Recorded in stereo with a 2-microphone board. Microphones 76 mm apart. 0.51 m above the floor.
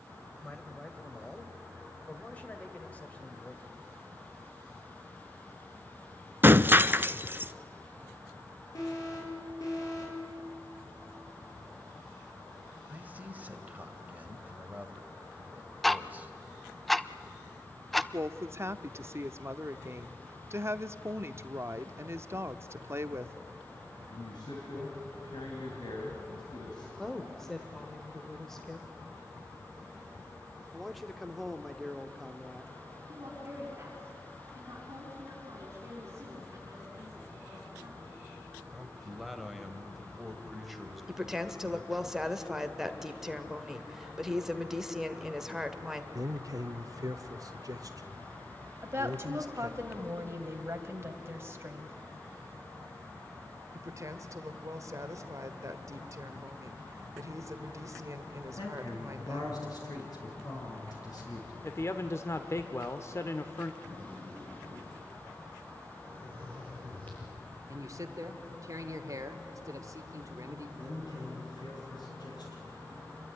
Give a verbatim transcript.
Mind if I go all? But why should I make an exception in your case? I see, said Tom again in a louder voice. Wolf was happy to see his mother again, to have his pony to ride and his dogs to play with. You sit there, tearing your hair. Oh, said Polly with a little skip. I want you to come home, my dear old comrade. I'm not worried about it. I'm not home enough and it's really soon How glad I am that the poor creature was... He pretends to look well satisfied, that deep Teramboni, but he's a Medicean in his heart, mind. Then came the fearful suggestion. About two o'clock in the morning, they reckoned up their strength. He pretends to look well satisfied, that deep Teramboni, but he's a Medicean in his heart, mind. Bars the streets with calm to sleep. If the oven does not bake well, set in a furnace. And you sit there, tearing your hair, instead of seeking to remedy. Then came the fearful suggestion.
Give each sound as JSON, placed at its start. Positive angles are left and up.
{"t": 0.4, "sound": "a man speaking", "side_deg": 20, "distance_m": 2.0}
{"t": 6.4, "sound": "breaking glass", "side_deg": -25, "distance_m": 0.6}
{"t": 8.8, "sound": "an alarm", "side_deg": 50, "distance_m": 7.5}
{"t": 12.9, "sound": "a man speaking", "side_deg": -25, "distance_m": 2.0}
{"t": 15.8, "sound": "ticking", "side_deg": 0, "distance_m": 0.6}
{"t": 18.1, "sound": "a woman speaking", "side_deg": -35, "distance_m": 0.8}
{"t": 24.1, "sound": "a man speaking", "side_deg": 75, "distance_m": 3.0}
{"t": 27.0, "sound": "a woman speaking", "side_deg": 5, "distance_m": 1.5}
{"t": 30.7, "sound": "a man speaking", "side_deg": 0, "distance_m": 1.2}
{"t": 33.1, "sound": "a woman speaking", "side_deg": -40, "distance_m": 6.0}
{"t": 38.7, "sound": "a man speaking", "side_deg": 0, "distance_m": 2.5}
{"t": 41.1, "sound": "a woman speaking", "side_deg": -5, "distance_m": 1.6}
{"t": 46.1, "sound": "a man speaking", "side_deg": -50, "distance_m": 1.1}
{"t": 48.8, "sound": "a woman speaking", "side_deg": -35, "distance_m": 2.5}
{"t": 53.7, "sound": "a woman speaking", "side_deg": -45, "distance_m": 1.6}
{"t": 58.4, "sound": "a man speaking", "side_deg": 60, "distance_m": 6.5}
{"t": 61.6, "sound": "a man speaking", "side_deg": 35, "distance_m": 1.1}
{"t": 63.8, "sound": "a zipper", "side_deg": 20, "distance_m": 8.0}
{"t": 67.7, "sound": "a man speaking", "side_deg": -45, "distance_m": 1.8}
{"t": 70.8, "sound": "a man speaking", "side_deg": 65, "distance_m": 8.0}